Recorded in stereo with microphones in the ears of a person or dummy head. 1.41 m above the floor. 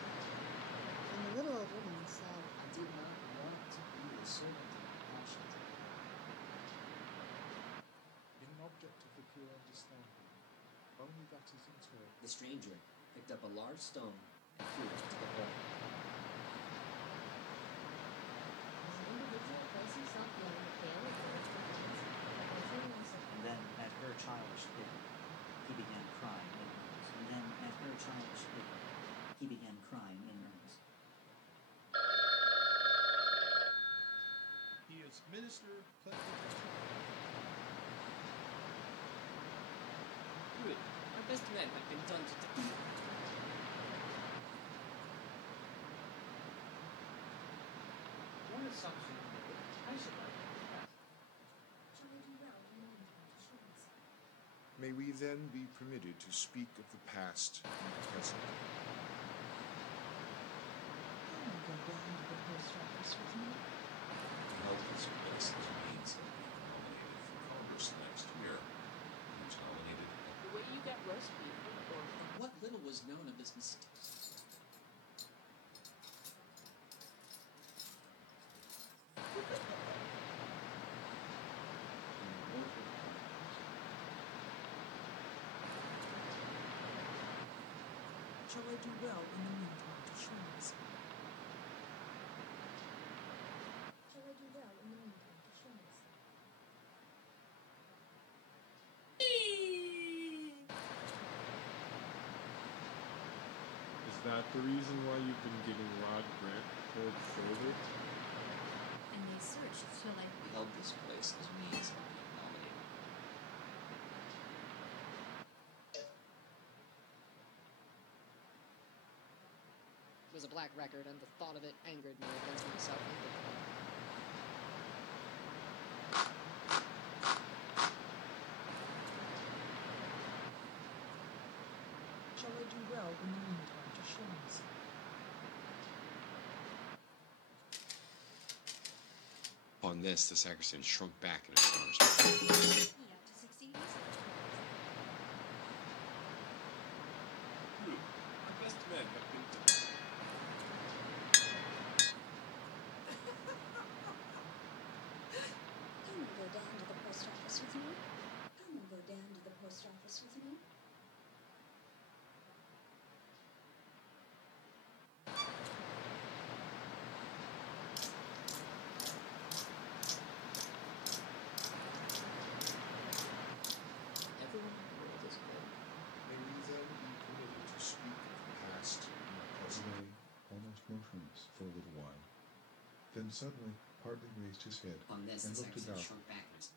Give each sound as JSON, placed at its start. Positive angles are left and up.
{"t": 1.1, "sound": "a woman speaking", "side_deg": -5, "distance_m": 0.7}
{"t": 2.6, "sound": "a man speaking", "side_deg": 55, "distance_m": 3.5}
{"t": 8.4, "sound": "a man speaking", "side_deg": 25, "distance_m": 0.7}
{"t": 12.2, "sound": "a man speaking", "side_deg": 70, "distance_m": 3.0}
{"t": 18.8, "sound": "a woman speaking", "side_deg": 55, "distance_m": 1.2}
{"t": 23.3, "sound": "a man speaking", "side_deg": 15, "distance_m": 1.3}
{"t": 27.1, "sound": "a man speaking", "side_deg": 65, "distance_m": 2.5}
{"t": 31.9, "sound": "a phone ringing", "side_deg": -25, "distance_m": 0.7}
{"t": 34.9, "sound": "a man speaking", "side_deg": -50, "distance_m": 0.6}
{"t": 40.6, "sound": "a man speaking", "side_deg": 50, "distance_m": 2.0}
{"t": 42.6, "sound": "a snare drum", "side_deg": 75, "distance_m": 4.0}
{"t": 48.5, "sound": "a man speaking", "side_deg": 20, "distance_m": 1.7}
{"t": 51.9, "sound": "a woman speaking", "side_deg": 60, "distance_m": 4.0}
{"t": 54.8, "sound": "a man speaking", "side_deg": 55, "distance_m": 0.6}
{"t": 61.3, "sound": "a woman speaking", "side_deg": -5, "distance_m": 1.3}
{"t": 64.5, "sound": "a man speaking", "side_deg": 85, "distance_m": 3.5}
{"t": 70.4, "sound": "a woman speaking", "side_deg": 15, "distance_m": 0.7}
{"t": 72.2, "sound": "a man speaking", "side_deg": 65, "distance_m": 2.5}
{"t": 74.0, "sound": "cutlery clinking", "side_deg": 55, "distance_m": 3.0}
{"t": 79.3, "sound": "a giggle", "side_deg": 70, "distance_m": 3.0}
{"t": 82.2, "sound": "a man speaking", "side_deg": 70, "distance_m": 2.5}
{"t": 88.5, "sound": "a woman speaking", "side_deg": 85, "distance_m": 0.9}
{"t": 94.1, "sound": "a woman speaking", "side_deg": -5, "distance_m": 2.5}
{"t": 99.2, "sound": "singing", "side_deg": 65, "distance_m": 3.0}
{"t": 104.0, "sound": "a man speaking", "side_deg": 70, "distance_m": 0.7}
{"t": 109.1, "sound": "a woman speaking", "side_deg": 70, "distance_m": 1.7}
{"t": 110.4, "sound": "a man speaking", "side_deg": 50, "distance_m": 2.5}
{"t": 111.7, "sound": "a thud", "side_deg": 55, "distance_m": 4.0}
{"t": 115.9, "sound": "a cowbell", "side_deg": 25, "distance_m": 1.6}
{"t": 120.3, "sound": "a man speaking", "side_deg": 35, "distance_m": 0.6}
{"t": 126.1, "sound": "a clap", "side_deg": 70, "distance_m": 0.8}
{"t": 132.4, "sound": "a woman speaking", "side_deg": -5, "distance_m": 1.1}
{"t": 137.7, "sound": "a camera shutter", "side_deg": 55, "distance_m": 1.3}
{"t": 139.8, "sound": "a man speaking", "side_deg": 60, "distance_m": 0.7}
{"t": 141.6, "sound": "breaking glass", "side_deg": 60, "distance_m": 1.3}
{"t": 143.0, "sound": "a woman speaking", "side_deg": 30, "distance_m": 1.7}
{"t": 147.8, "sound": "a man speaking", "side_deg": 65, "distance_m": 4.0}
{"t": 149.7, "sound": "tapping", "side_deg": 45, "distance_m": 0.7}
{"t": 153.1, "sound": "a giggle", "side_deg": 80, "distance_m": 1.8}
{"t": 156.0, "sound": "a woman speaking", "side_deg": 30, "distance_m": 1.7}
{"t": 158.6, "sound": "a woman speaking", "side_deg": 55, "distance_m": 4.0}
{"t": 165.4, "sound": "a violin", "side_deg": -15, "distance_m": 0.8}
{"t": 168.0, "sound": "dripping", "side_deg": 0, "distance_m": 2.5}
{"t": 174.4, "sound": "a woman speaking", "side_deg": 85, "distance_m": 3.5}
{"t": 176.2, "sound": "a man speaking", "side_deg": 90, "distance_m": 4.0}
{"t": 179.7, "sound": "a man speaking", "side_deg": 0, "distance_m": 1.1}
{"t": 185.1, "sound": "a man speaking", "side_deg": 70, "distance_m": 3.0}